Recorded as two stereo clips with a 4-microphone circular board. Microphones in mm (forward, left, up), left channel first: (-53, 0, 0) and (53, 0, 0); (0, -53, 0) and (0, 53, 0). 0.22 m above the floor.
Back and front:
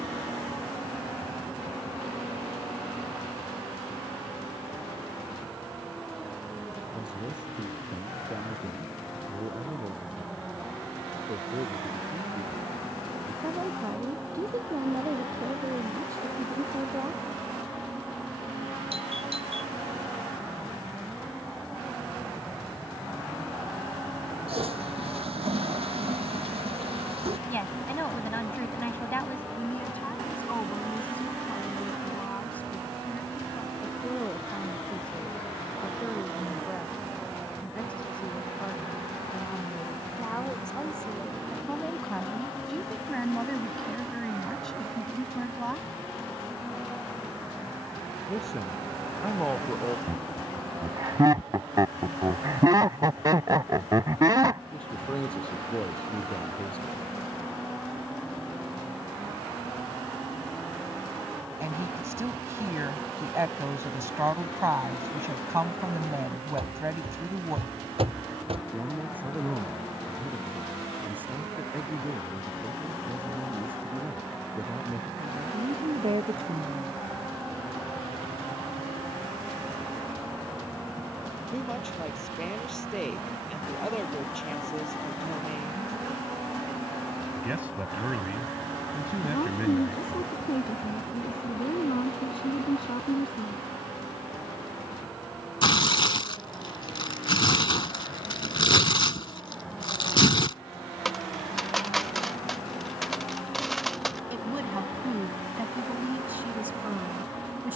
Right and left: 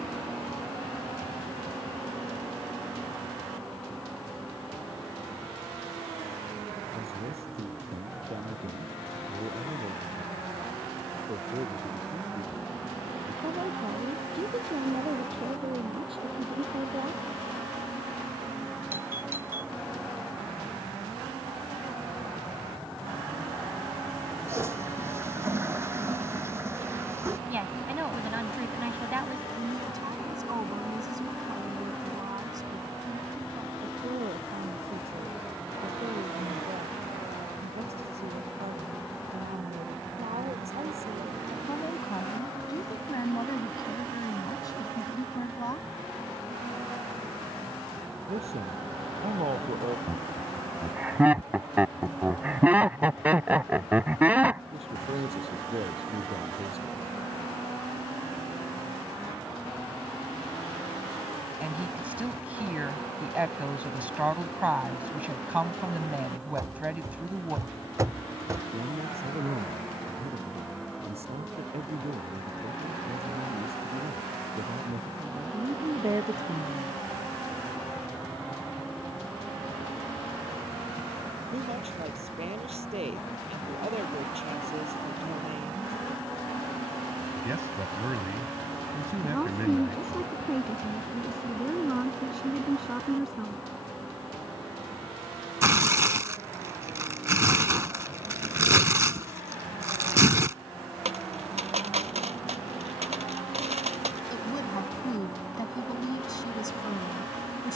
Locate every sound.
6.9 s a man speaking: 80° left
9.3 s a man speaking: 45° left
13.4 s a woman speaking: 60° left
18.9 s a doorbell: 20° left
24.5 s a toilet flushing: 25° left
27.5 s a woman speaking: 140° left
29.5 s a woman speaking: 115° left
33.8 s a woman speaking: 100° left
40.2 s a woman speaking: 100° left
41.7 s a woman speaking: 100° right
48.3 s a man speaking: 90° left
50.1 s laughter: 25° left
54.7 s a man speaking: 100° left
61.6 s a woman speaking: 30° left
66.6 s running footsteps: 30° left
68.7 s a man speaking: 75° left
75.2 s a woman speaking: 35° left
81.5 s a woman speaking: 95° left
87.4 s a man speaking: 60° left
89.2 s a woman speaking: 175° left
95.6 s tearing paper: 150° left
101.0 s a dropped coin: 90° left
104.3 s a woman speaking: 65° right